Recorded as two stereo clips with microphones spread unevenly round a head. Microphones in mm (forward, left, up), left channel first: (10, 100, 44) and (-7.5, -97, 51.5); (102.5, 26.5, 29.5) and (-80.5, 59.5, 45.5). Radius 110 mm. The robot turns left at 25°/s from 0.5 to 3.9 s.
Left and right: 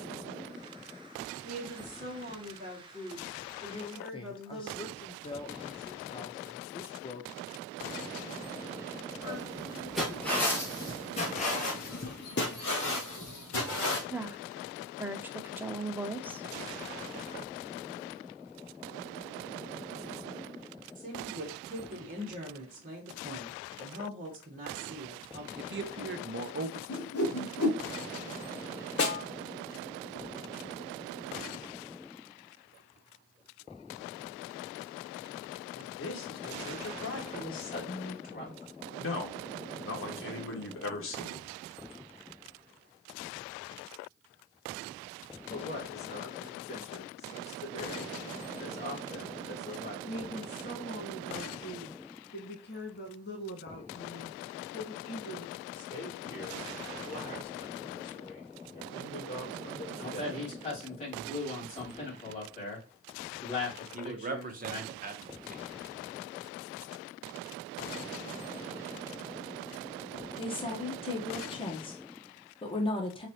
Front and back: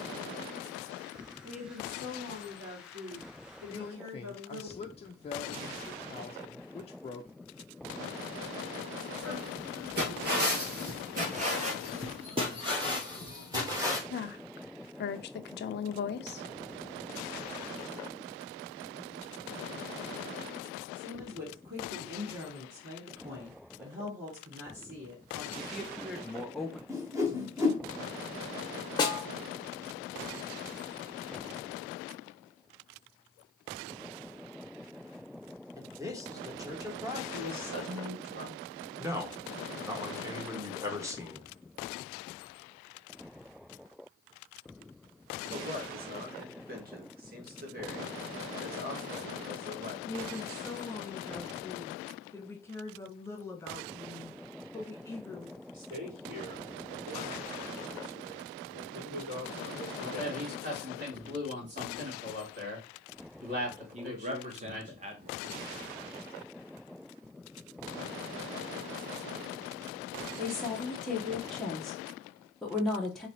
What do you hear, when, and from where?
1.4 s a woman speaking: 120° right, 1.7 m; by 4.7 s 175° left, 1.7 m
3.7 s a man speaking: 40° left, 0.6 m; by 7.3 s 35° left, 0.6 m
9.2 s footsteps: 165° right, 1.6 m; by 14.0 s 100° left, 2.5 m
14.1 s a woman speaking: 15° right, 0.6 m
20.9 s a woman speaking: 150° right, 1.3 m
25.6 s a man speaking: 95° right, 0.6 m
26.9 s a whoosh: 100° left, 1.3 m
29.0 s a snare drum: 55° left, 0.9 m
35.8 s a man speaking: 95° left, 1.5 m
37.3 s a woman speaking: 135° left, 3 m
39.0 s a man speaking: 95° left, 1.5 m
45.5 s a man speaking: 140° left, 1.5 m
50.0 s a woman speaking: 60° left, 1.4 m
55.6 s a man speaking: 135° left, 3 m
60.0 s a man speaking: 140° left, 3 m
63.9 s a man speaking: 135° right, 0.9 m
70.4 s a woman speaking: 65° left, 0.8 m